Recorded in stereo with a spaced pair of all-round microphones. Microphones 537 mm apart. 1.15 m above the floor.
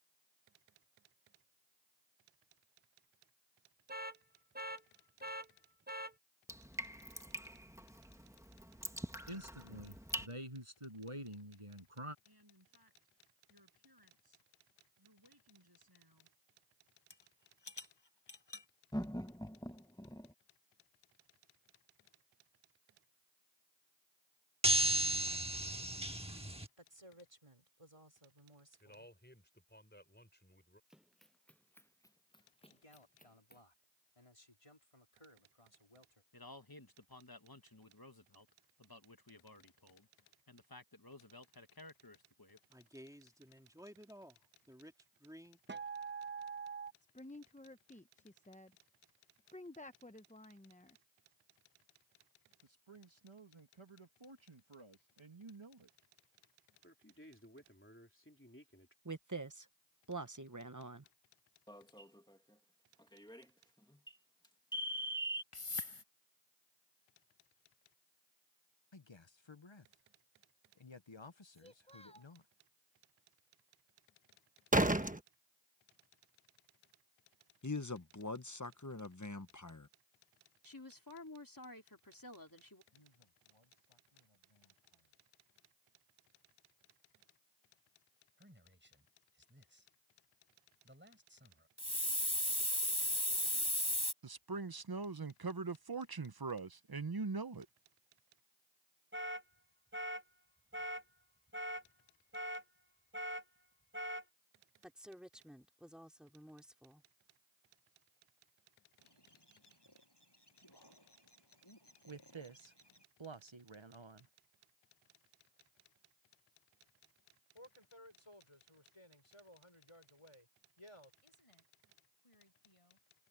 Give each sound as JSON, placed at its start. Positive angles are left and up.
{"t": 3.9, "sound": "an alarm", "side_deg": -15}
{"t": 6.5, "sound": "dripping", "side_deg": -5}
{"t": 9.3, "sound": "a man speaking", "side_deg": -70}
{"t": 12.2, "sound": "a woman speaking", "side_deg": -40}
{"t": 17.1, "sound": "a rattle", "side_deg": 50}
{"t": 18.9, "sound": "laughter", "side_deg": 5}
{"t": 24.6, "sound": "a chime", "side_deg": -10}
{"t": 26.8, "sound": "a woman speaking", "side_deg": -80}
{"t": 28.8, "sound": "a man speaking", "side_deg": 20}
{"t": 30.9, "sound": "running footsteps", "side_deg": 0}
{"t": 32.7, "sound": "a man speaking", "side_deg": 80}
{"t": 36.3, "sound": "a man speaking", "side_deg": 40}
{"t": 42.7, "sound": "a man speaking", "side_deg": -5}
{"t": 45.7, "sound": "a guitar", "side_deg": -20}
{"t": 47.0, "sound": "a woman speaking", "side_deg": 15}
{"t": 52.6, "sound": "a man speaking", "side_deg": -60}
{"t": 56.8, "sound": "a man speaking", "side_deg": 20}
{"t": 59.0, "sound": "a woman speaking", "side_deg": -35}
{"t": 61.7, "sound": "an alarm", "side_deg": 10}
{"t": 65.5, "sound": "a whoosh", "side_deg": 65}
{"t": 68.9, "sound": "a man speaking", "side_deg": 55}
{"t": 71.5, "sound": "a child speaking", "side_deg": 10}
{"t": 74.7, "sound": "a door slam", "side_deg": -15}
{"t": 77.6, "sound": "a man speaking", "side_deg": 35}
{"t": 80.7, "sound": "a woman speaking", "side_deg": 40}
{"t": 82.9, "sound": "a man speaking", "side_deg": 65}
{"t": 88.4, "sound": "a man speaking", "side_deg": -20}
{"t": 91.8, "sound": "a hiss", "side_deg": 10}
{"t": 94.2, "sound": "a man speaking", "side_deg": -45}
{"t": 99.1, "sound": "an alarm", "side_deg": -20}
{"t": 104.8, "sound": "a woman speaking", "side_deg": 0}
{"t": 109.0, "sound": "a bird", "side_deg": 45}
{"t": 112.1, "sound": "a woman speaking", "side_deg": -55}
{"t": 117.5, "sound": "a man speaking", "side_deg": 70}
{"t": 121.2, "sound": "a woman speaking", "side_deg": 85}